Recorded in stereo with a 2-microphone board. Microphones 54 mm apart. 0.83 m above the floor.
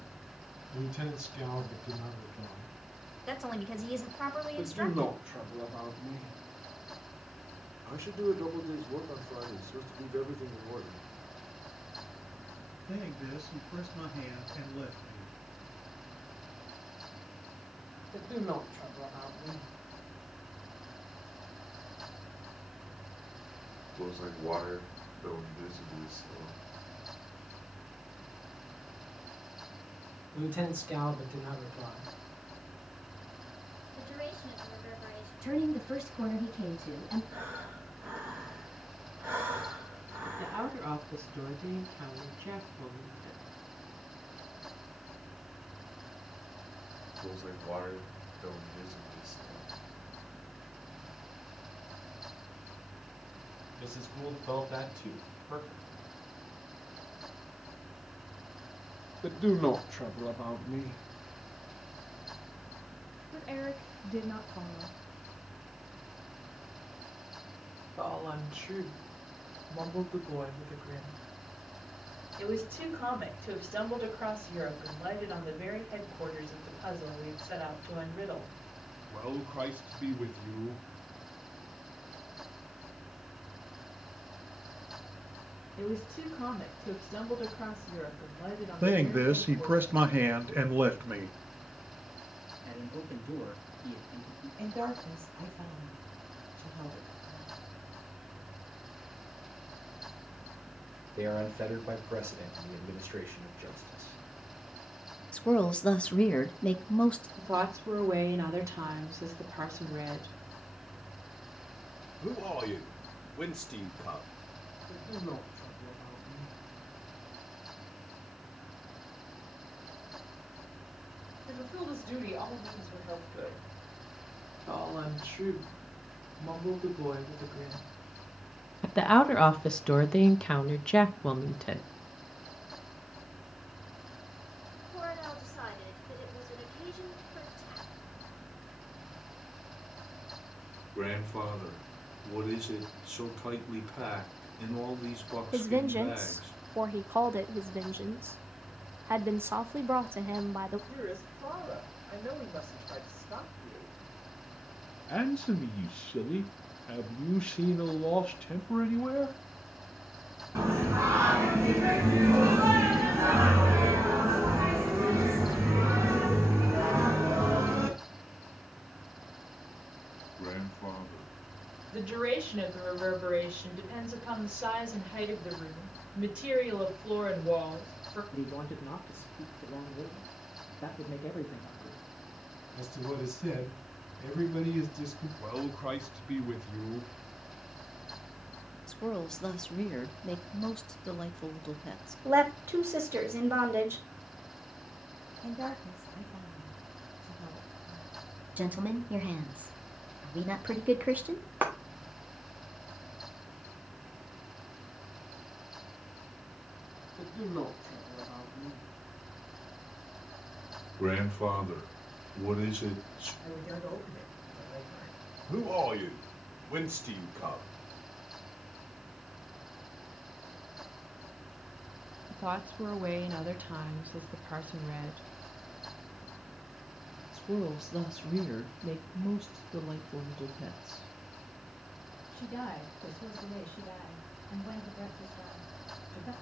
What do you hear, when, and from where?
0.7 s a man speaking: 15° right (ahead or behind), 4.5 m
3.3 s a woman speaking: 5° right (ahead or behind), 1.2 m
4.6 s a man speaking: 15° right (ahead or behind), 2.5 m
7.8 s a man speaking: 65° right (ahead or behind), 1.7 m
12.9 s a man speaking: 5° right (ahead or behind), 4 m
18.1 s a man speaking: 25° right (ahead or behind), 3 m
24.0 s a man speaking: 25° right (ahead or behind), 4.5 m
30.3 s a man speaking: 35° right (ahead or behind), 3.5 m
33.9 s a woman speaking: 30° right (ahead or behind), 5.5 m
35.4 s a woman speaking: 15° right (ahead or behind), 5 m
37.3 s breathing: 40° right (ahead or behind), 2 m
40.2 s a woman speaking: 45° right (ahead or behind), 5 m
47.2 s a man speaking: 10° right (ahead or behind), 3 m
53.8 s a man speaking: 20° right (ahead or behind), 5.5 m
59.2 s a man speaking: centre (ahead or behind), 1.0 m
63.3 s a woman speaking: 5° left (ahead or behind), 0.7 m
68.0 s a woman speaking: 20° right (ahead or behind), 2.5 m
72.4 s a woman speaking: 40° right (ahead or behind), 5 m
79.1 s a man speaking: 30° right (ahead or behind), 1.4 m
85.8 s a woman speaking: 5° left (ahead or behind), 1.4 m
88.8 s a man speaking: 40° right (ahead or behind), 0.8 m
92.6 s a man speaking: 45° right (ahead or behind), 3.5 m
94.6 s a woman speaking: 45° right (ahead or behind), 4 m
101.2 s a man speaking: 55° right (ahead or behind), 2.5 m
105.3 s a woman speaking: 20° left (ahead or behind), 0.8 m
107.4 s a woman speaking: 65° right (ahead or behind), 1.5 m
112.2 s a man speaking: 10° left (ahead or behind), 0.9 m
114.9 s a man speaking: 50° left (ahead or behind), 1.7 m
121.5 s a woman speaking: 40° right (ahead or behind), 5 m
124.7 s a woman speaking: 45° right (ahead or behind), 2.5 m
128.8 s a woman speaking: 15° left (ahead or behind), 0.5 m
134.9 s a woman speaking: centre (ahead or behind), 2 m
140.9 s a man speaking: 10° right (ahead or behind), 2.5 m
145.5 s a woman speaking: 45° right (ahead or behind), 0.6 m
150.9 s a woman speaking: 45° right (ahead or behind), 2 m
155.1 s a man speaking: 15° left (ahead or behind), 0.7 m
160.6 s singing: 70° right (ahead or behind), 2.5 m
170.4 s a man speaking: 65° left (ahead or behind), 1.4 m
171.9 s a woman speaking: 25° right (ahead or behind), 3 m
178.3 s a man speaking: 45° left (ahead or behind), 1.1 m
182.7 s a man speaking: 15° right (ahead or behind), 4.5 m
185.4 s a man speaking: 10° right (ahead or behind), 1.3 m
188.9 s a woman speaking: 10° left (ahead or behind), 0.6 m
192.2 s a woman speaking: 50° right (ahead or behind), 1.3 m
195.4 s a woman speaking: 10° right (ahead or behind), 4 m
198.6 s a woman speaking: 30° right (ahead or behind), 1.0 m
201.6 s a clap: 35° right (ahead or behind), 1.2 m
207.2 s a man speaking: 15° right (ahead or behind), 4.5 m
211.0 s a man speaking: 20° right (ahead or behind), 2.5 m
213.4 s a man speaking: centre (ahead or behind), 2.5 m
215.5 s a man speaking: 50° right (ahead or behind), 3 m
222.3 s a woman speaking: 30° right (ahead or behind), 0.7 m
227.3 s a woman speaking: 5° right (ahead or behind), 0.7 m
232.3 s a woman speaking: 5° left (ahead or behind), 1.9 m